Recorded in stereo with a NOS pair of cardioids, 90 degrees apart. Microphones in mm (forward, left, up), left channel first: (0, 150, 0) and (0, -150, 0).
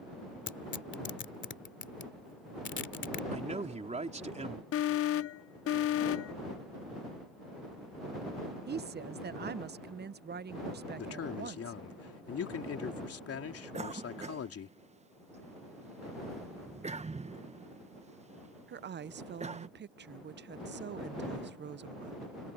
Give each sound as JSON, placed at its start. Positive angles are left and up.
{"t": 0.5, "sound": "tearing paper", "azimuth_deg": 40}
{"t": 3.3, "sound": "a man speaking", "azimuth_deg": -20}
{"t": 4.7, "sound": "an alarm", "azimuth_deg": 50}
{"t": 8.7, "sound": "a woman speaking", "azimuth_deg": -35}
{"t": 11.0, "sound": "a man speaking", "azimuth_deg": 50}
{"t": 13.7, "sound": "a cough", "azimuth_deg": -20}
{"t": 18.7, "sound": "a woman speaking", "azimuth_deg": -35}